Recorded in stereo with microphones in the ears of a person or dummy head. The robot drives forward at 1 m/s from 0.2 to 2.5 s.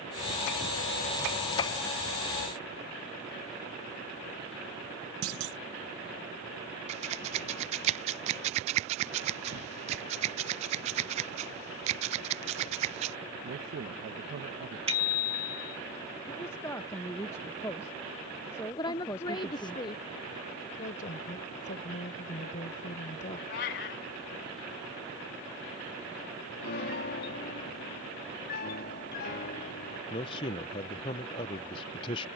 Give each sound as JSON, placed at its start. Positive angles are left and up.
{"t": 5.2, "sound": "a clunk", "side_deg": -65}
{"t": 6.9, "sound": "scissors", "side_deg": -40}
{"t": 13.4, "sound": "a man speaking", "side_deg": -50}
{"t": 14.9, "sound": "a bicycle bell", "side_deg": -30}
{"t": 16.3, "sound": "a woman speaking", "side_deg": 15}
{"t": 18.8, "sound": "a woman speaking", "side_deg": 20}
{"t": 20.8, "sound": "a woman speaking", "side_deg": 40}
{"t": 23.5, "sound": "a cat meowing", "side_deg": 45}
{"t": 26.6, "sound": "a piano", "side_deg": 55}
{"t": 30.1, "sound": "a man speaking", "side_deg": 30}